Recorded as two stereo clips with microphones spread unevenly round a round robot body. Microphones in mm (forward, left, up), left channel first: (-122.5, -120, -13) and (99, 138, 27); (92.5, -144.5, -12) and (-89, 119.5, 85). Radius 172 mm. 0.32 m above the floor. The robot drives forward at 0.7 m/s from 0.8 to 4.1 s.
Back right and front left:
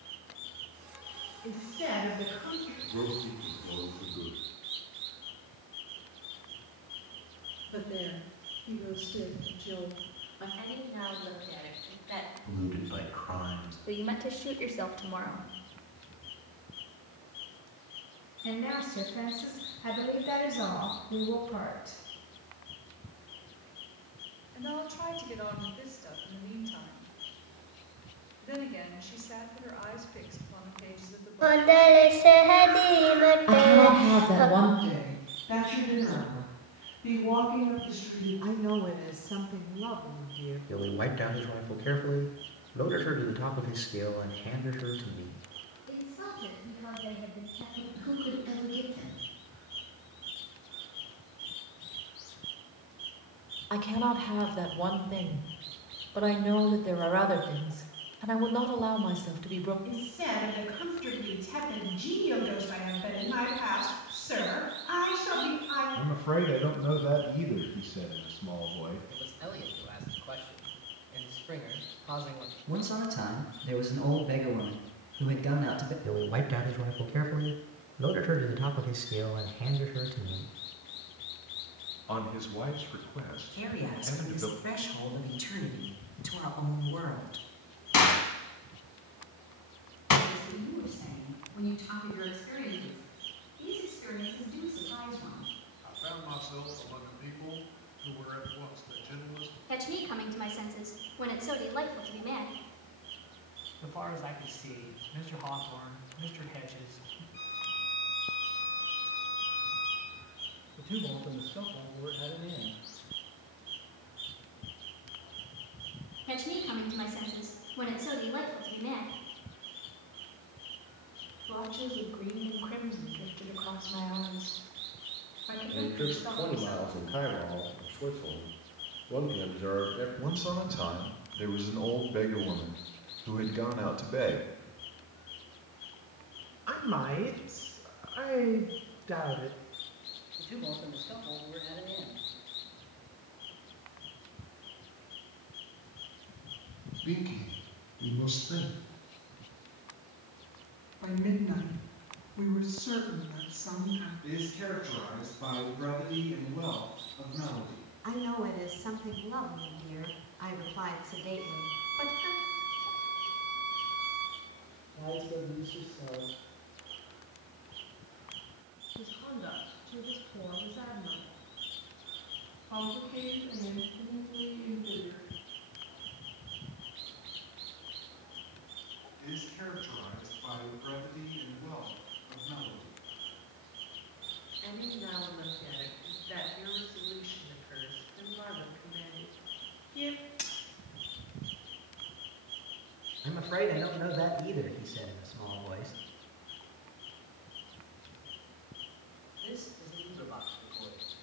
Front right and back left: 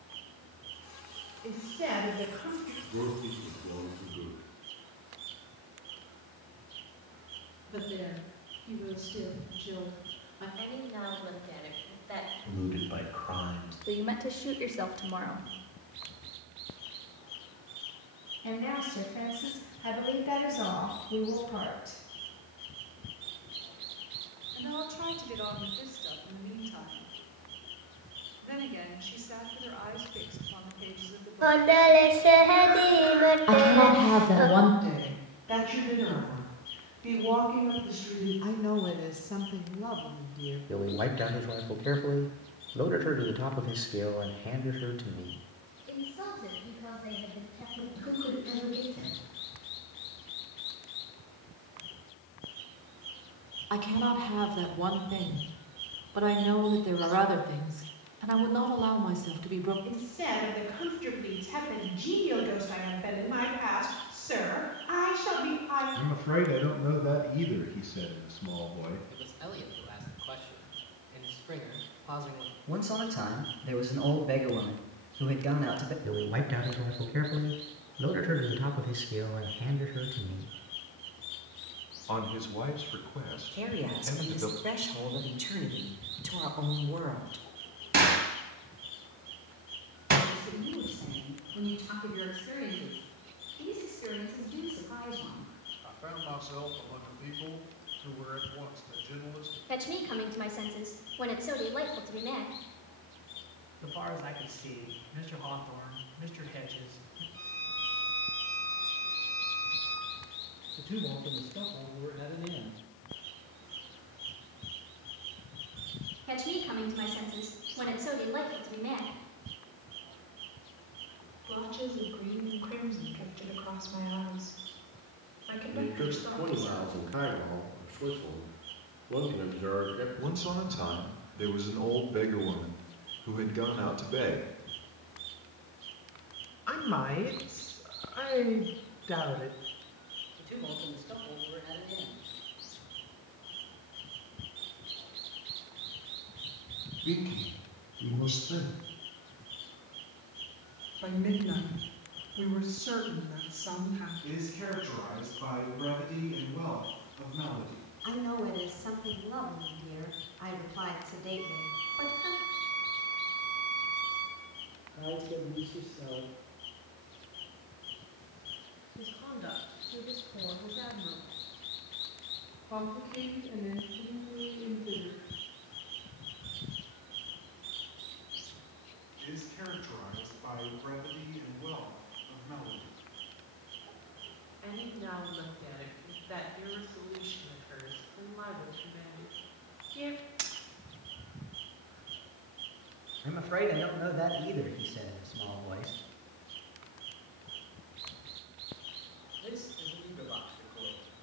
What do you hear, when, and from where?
1.4 s a woman speaking: 160° right, 1.2 m; by 2.7 s 170° right, 1.8 m
2.8 s a man speaking: 165° right, 3 m; by 4.4 s 170° right, 4 m
7.7 s a woman speaking: 175° right, 3.5 m
10.6 s a woman speaking: 170° right, 2.5 m
12.4 s a man speaking: 125° right, 2 m
13.9 s a woman speaking: 135° right, 0.9 m
18.4 s a woman speaking: 90° right, 2 m
24.5 s a woman speaking: 170° left, 1.4 m
31.4 s singing: 70° left, 0.7 m
33.5 s a woman speaking: 110° right, 1.0 m
34.8 s a woman speaking: 160° right, 3 m
38.4 s a woman speaking: 45° right, 0.9 m
40.7 s a man speaking: 140° right, 1.0 m
45.9 s a woman speaking: 85° right, 1.8 m
47.8 s a man speaking: 125° right, 3 m
53.7 s a woman speaking: 155° left, 0.9 m
59.9 s a woman speaking: 160° right, 2 m
66.0 s a man speaking: 90° right, 1.9 m
69.1 s a man speaking: 140° left, 1.3 m
72.7 s a man speaking: 90° left, 1.3 m
76.0 s a man speaking: 60° left, 1.0 m
82.1 s a man speaking: 105° right, 1.4 m
83.5 s a woman speaking: 155° right, 1.2 m
87.9 s a gunshot: 170° right, 0.7 m
90.3 s a woman speaking: 150° right, 1.7 m
95.8 s a man speaking: 145° right, 1.7 m
99.7 s a woman speaking: 135° right, 1.5 m
103.8 s a man speaking: 145° left, 1.8 m
107.3 s a violin: 165° right, 1.4 m
110.8 s a man speaking: 70° right, 1.1 m
116.3 s a woman speaking: 160° right, 3 m
121.5 s a woman speaking: 175° left, 2.5 m
125.7 s a man speaking: 165° left, 0.9 m
130.2 s a man speaking: 145° left, 1.1 m
136.7 s a woman speaking: 40° right, 0.9 m
140.4 s a man speaking: 150° left, 2.5 m
147.1 s a man speaking: 95° right, 4 m
151.0 s a woman speaking: 170° right, 2.5 m
154.2 s a man speaking: 170° left, 4.5 m
158.0 s a woman speaking: 90° left, 1.5 m
161.4 s a violin: 85° left, 0.6 m
165.0 s a man speaking: 165° right, 1.3 m
169.0 s a woman speaking: 100° right, 3 m
172.7 s a woman speaking: 130° right, 2 m
179.2 s a man speaking: 155° right, 4 m
184.6 s a woman speaking: straight behind, 3.5 m
190.4 s a dropped coin: 160° left, 0.5 m
193.2 s a man speaking: 65° left, 1.0 m
199.4 s a man speaking: 135° right, 2 m